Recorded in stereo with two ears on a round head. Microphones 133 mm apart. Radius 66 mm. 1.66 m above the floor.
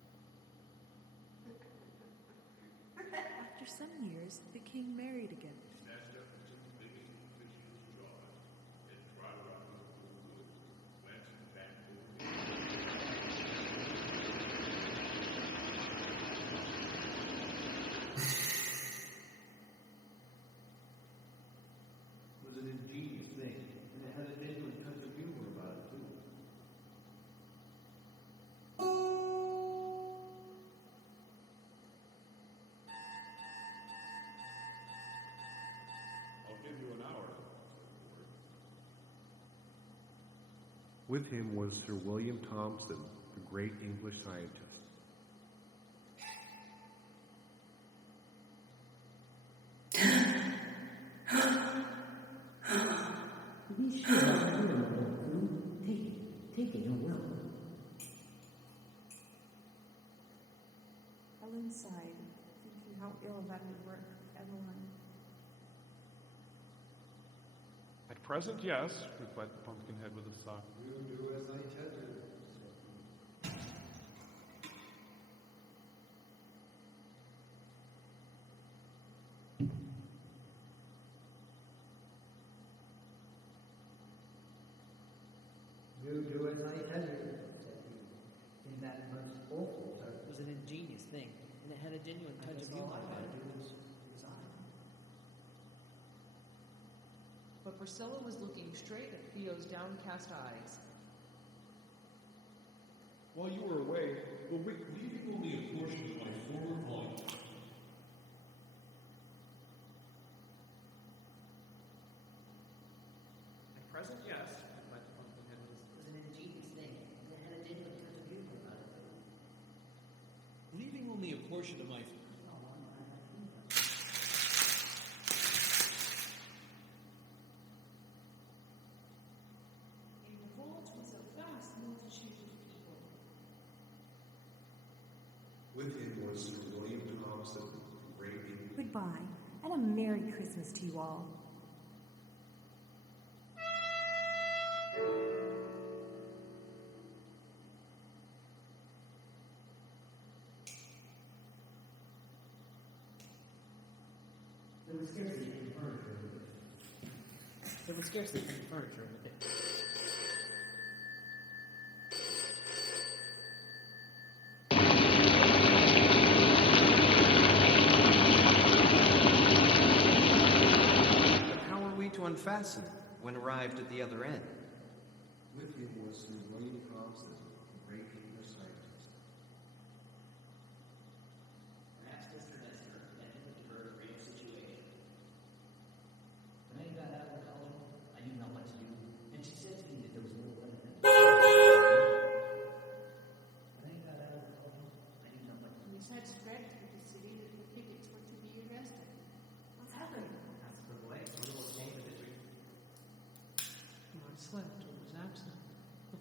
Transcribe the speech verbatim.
After some years, the king married again. It was an ingenious thing, and it had a genuine touch of humor about it, too. With him was Sir William Thomson, the great English scientist. Be sure I'm here, my food. Take it. Take it, I will. Helen sighed, thinking how ill that would work for Evelyn. At present, yes, replied the Pumpkinhead with a sigh. You do as I tell you. You do as I tell you, said he. In that most awful tone. It was an ingenious thing, and it had a genuine touch of humor about it. But Priscilla was looking straight at Theo's downcast eyes. While you were away, the wick leaving only a portion of my former volume. At present, yes, replied the Pumpkinhead. It was an ingenious thing, and it had a genuine touch of humor about it. Leaving only a portion of my With him was Sir William Thomson, great English. Goodbye, and a Merry Christmas to you all. There was scarcely any furniture in it. There was scarcely any furniture in it. Unfasten when arrived at the other end. With him was Sir William Thomson, the great English scientist. Perhaps Mister Nestor had to divert a grave situation. When I got out of the colony, I knew not what to do, and she said to me that there was no way. When I got out of the colony, I knew not what to do. We had spread through the city that the pickets were to be arrested. What's happened? That's the way. Slept or was absent.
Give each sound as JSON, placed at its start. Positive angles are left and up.
{"t": 1.4, "sound": "laughter", "side_deg": 0, "distance_m": 4.0}
{"t": 3.4, "sound": "a woman speaking", "side_deg": -55, "distance_m": 0.6}
{"t": 5.6, "sound": "a man speaking", "side_deg": 85, "distance_m": 3.5}
{"t": 12.2, "sound": "boiling", "side_deg": 60, "distance_m": 2.5}
{"t": 18.1, "sound": "breathing", "side_deg": -25, "distance_m": 4.0}
{"t": 22.4, "sound": "a man speaking", "side_deg": 10, "distance_m": 5.5}
{"t": 28.8, "sound": "a guitar", "side_deg": -50, "distance_m": 4.0}
{"t": 32.9, "sound": "an alarm clock", "side_deg": -55, "distance_m": 7.0}
{"t": 36.4, "sound": "a man speaking", "side_deg": -40, "distance_m": 1.3}
{"t": 41.1, "sound": "a man speaking", "side_deg": -10, "distance_m": 0.6}
{"t": 46.2, "sound": "a gasp", "side_deg": -55, "distance_m": 3.5}
{"t": 49.9, "sound": "a gasp", "side_deg": -60, "distance_m": 2.5}
{"t": 53.7, "sound": "a man speaking", "side_deg": 50, "distance_m": 1.8}
{"t": 58.0, "sound": "cutlery clinking", "side_deg": 45, "distance_m": 2.5}
{"t": 61.4, "sound": "a woman speaking", "side_deg": -20, "distance_m": 1.2}
{"t": 68.1, "sound": "a man speaking", "side_deg": -5, "distance_m": 0.7}
{"t": 70.7, "sound": "a man speaking", "side_deg": -70, "distance_m": 3.5}
{"t": 73.4, "sound": "a thud", "side_deg": -75, "distance_m": 5.0}
{"t": 79.6, "sound": "a cupboard door", "side_deg": -45, "distance_m": 0.6}
{"t": 86.0, "sound": "a man speaking", "side_deg": -15, "distance_m": 5.5}
{"t": 90.2, "sound": "a man speaking", "side_deg": 45, "distance_m": 0.9}
{"t": 92.4, "sound": "a woman speaking", "side_deg": -45, "distance_m": 3.0}
{"t": 97.7, "sound": "a woman speaking", "side_deg": -25, "distance_m": 1.2}
{"t": 103.3, "sound": "a man speaking", "side_deg": 55, "distance_m": 0.8}
{"t": 104.9, "sound": "a man speaking", "side_deg": 55, "distance_m": 6.5}
{"t": 107.2, "sound": "a splash", "side_deg": -25, "distance_m": 1.1}
{"t": 113.8, "sound": "a man speaking", "side_deg": 75, "distance_m": 1.4}
{"t": 115.9, "sound": "a man speaking", "side_deg": -75, "distance_m": 4.5}
{"t": 120.7, "sound": "a man speaking", "side_deg": -50, "distance_m": 1.0}
{"t": 122.2, "sound": "a man speaking", "side_deg": -65, "distance_m": 4.0}
{"t": 123.7, "sound": "crumpling", "side_deg": -75, "distance_m": 1.2}
{"t": 130.2, "sound": "a woman speaking", "side_deg": 40, "distance_m": 2.5}
{"t": 135.7, "sound": "a man speaking", "side_deg": -85, "distance_m": 4.5}
{"t": 138.8, "sound": "a woman speaking", "side_deg": -15, "distance_m": 0.9}
{"t": 143.6, "sound": "a trumpet", "side_deg": 5, "distance_m": 3.0}
{"t": 144.9, "sound": "a piano", "side_deg": 85, "distance_m": 4.0}
{"t": 150.7, "sound": "a finger snap", "side_deg": -5, "distance_m": 5.0}
{"t": 154.9, "sound": "a man speaking", "side_deg": 25, "distance_m": 4.5}
{"t": 156.4, "sound": "footsteps", "side_deg": -40, "distance_m": 2.5}
{"t": 157.9, "sound": "a man speaking", "side_deg": 30, "distance_m": 0.8}
{"t": 159.4, "sound": "a phone ringing", "side_deg": 60, "distance_m": 1.0}
{"t": 164.7, "sound": "boiling", "side_deg": 40, "distance_m": 0.7}
{"t": 171.5, "sound": "a man speaking", "side_deg": 5, "distance_m": 1.1}
{"t": 175.5, "sound": "a man speaking", "side_deg": -65, "distance_m": 4.0}
{"t": 181.9, "sound": "a man speaking", "side_deg": -40, "distance_m": 4.5}
{"t": 186.7, "sound": "a man speaking", "side_deg": -5, "distance_m": 5.0}
{"t": 191.0, "sound": "a car horn", "side_deg": 45, "distance_m": 2.0}
{"t": 193.8, "sound": "a man speaking", "side_deg": -60, "distance_m": 2.5}
{"t": 195.8, "sound": "a woman speaking", "side_deg": -25, "distance_m": 1.8}
{"t": 199.8, "sound": "a man speaking", "side_deg": 15, "distance_m": 6.5}
{"t": 201.3, "sound": "tape being pulled", "side_deg": 30, "distance_m": 1.5}
{"t": 204.1, "sound": "a woman speaking", "side_deg": 0, "distance_m": 1.4}